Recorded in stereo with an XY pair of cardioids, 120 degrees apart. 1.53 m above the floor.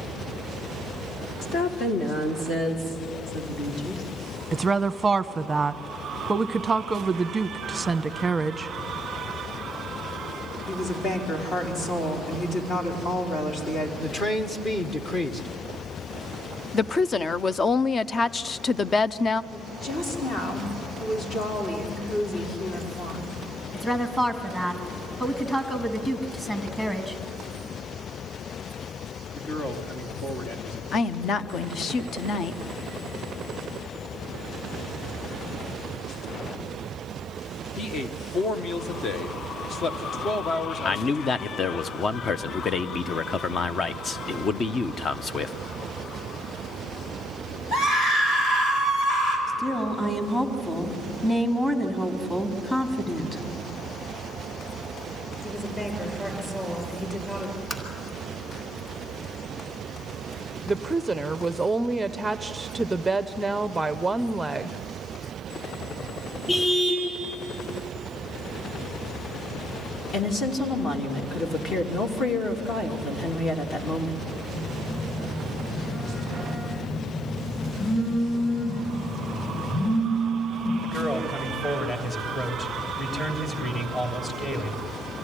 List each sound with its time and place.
1.4 s a woman speaking: 60° left, 1.5 m; by 4.0 s 45° left, 4 m
4.5 s a woman speaking: 20° right, 0.8 m
10.7 s a woman speaking: 55° left, 4 m
14.0 s a man speaking: 30° left, 1.4 m
16.7 s a woman speaking: 35° left, 0.6 m
19.5 s a woman speaking: 50° left, 4.5 m
23.7 s a woman speaking: 15° left, 2.5 m
29.4 s a man speaking: 70° left, 2.5 m
30.9 s a woman speaking: 50° left, 0.9 m
37.8 s a man speaking: 45° left, 1.3 m
40.9 s a man speaking: 40° left, 0.8 m
47.7 s a scream: 60° left, 9 m
49.5 s a woman speaking: 20° left, 2.5 m
55.4 s a woman speaking: 15° left, 7.5 m
57.7 s tapping: 30° left, 4 m
60.7 s a woman speaking: 10° right, 0.6 m
66.5 s a car horn: 15° left, 9.5 m
70.1 s a woman speaking: 45° left, 3 m
74.5 s a phone buzzing: 35° left, 9.5 m
80.8 s a man speaking: 30° left, 3 m